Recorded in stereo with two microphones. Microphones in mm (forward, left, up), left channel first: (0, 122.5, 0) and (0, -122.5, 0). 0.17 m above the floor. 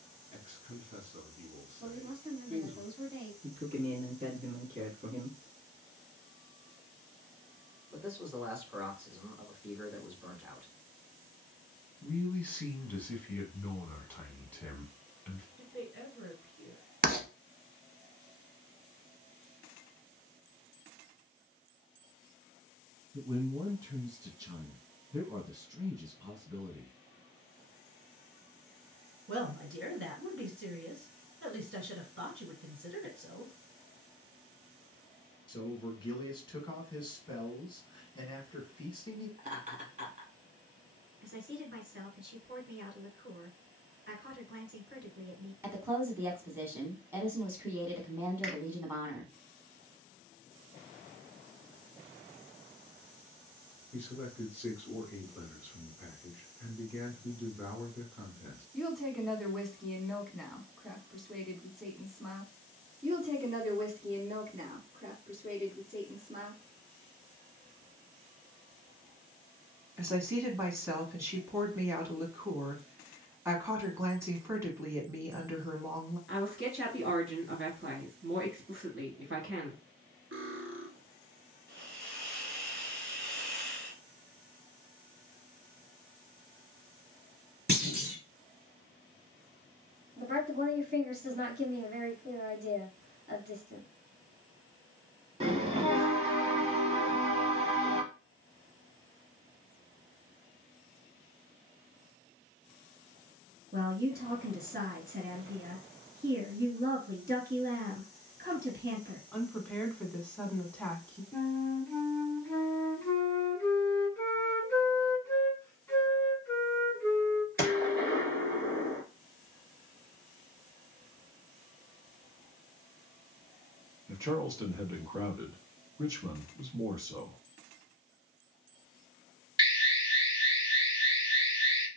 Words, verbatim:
ex-confessor, he will say. Well, we must remember that those were days. He took him in and fed him and cared for him. But this was the last paroxysm of a fever that was burnt out. Really seemed as if he had known our Tiny Tim. And did they ever appear? But when one turns to China, there are the strangest possibilities. Well, my dear, that would be serious. At least I should have thought you would consider it so. So Vergilius took off his spells, and after feasting... As I seated myself and she poured me out a liqueur, I caught her glancing furtively at me. At the close of the exposition, Edison was created a Commander of the Legion of Honor. He selected six or eight letters from the package and began to devour their contents. You'll take another whiskey and milk now, Kraft persuaded with Satan's smile. You'll take another whiskey and milk now, Kraft persuaded with Satan's smile. As I seated myself and she poured me out a liqueur, I caught her glancing furtively at me under her long... I will sketch out the origin of our plays more explicitly if I can. The mark of one of your fingers does not give me a very clear idea of distance. Well, you talk and decide, said Anthea. Here, you lovely ducky lamb. Come to Panther. Unprepared for this sudden attack, he... If Charleston had been crowded, Richmond was more so.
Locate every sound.
0.3 s a man speaking: 30° right (ahead or behind), 1.8 m
1.8 s a woman speaking: 20° right (ahead or behind), 1.1 m
3.4 s a man speaking: 35° right (ahead or behind), 1.2 m
7.9 s a man speaking: 10° right (ahead or behind), 1.7 m
12.0 s a man speaking: 5° left (ahead or behind), 1.0 m
15.6 s a woman speaking: 55° right (ahead or behind), 2 m
17.0 s writing: 40° right (ahead or behind), 0.8 m
23.1 s a man speaking: 15° right (ahead or behind), 1.6 m
29.3 s a woman speaking: 60° right (ahead or behind), 2 m
35.5 s a man speaking: 20° left (ahead or behind), 1.1 m
39.4 s laughter: 35° right (ahead or behind), 1.2 m
41.2 s a woman speaking: 50° right (ahead or behind), 2.5 m
45.6 s a woman speaking: 10° right (ahead or behind), 1.2 m
48.4 s a finger snap: 60° right (ahead or behind), 2 m
53.9 s a man speaking: 10° right (ahead or behind), 1.9 m
58.7 s a woman speaking: centre (ahead or behind), 1.1 m
63.0 s a woman speaking: 30° right (ahead or behind), 1.3 m
70.0 s a woman speaking: 10° right (ahead or behind), 1.5 m
76.3 s a woman speaking: 60° right (ahead or behind), 1.9 m
80.3 s cutlery clinking: 65° right (ahead or behind), 1.3 m
81.7 s a hiss: 55° right (ahead or behind), 1.1 m
87.7 s a clunk: 45° right (ahead or behind), 2 m
90.2 s a woman speaking: 35° right (ahead or behind), 1.3 m
95.4 s a bell: 25° right (ahead or behind), 0.8 m
103.7 s a woman speaking: 40° right (ahead or behind), 1.9 m
109.3 s a woman speaking: 5° left (ahead or behind), 1.0 m
111.3 s a flute: 10° left (ahead or behind), 1.5 m
117.6 s a gunshot: 45° right (ahead or behind), 1.6 m
124.1 s a man speaking: 15° right (ahead or behind), 1.1 m
129.6 s an alarm: 20° right (ahead or behind), 1.3 m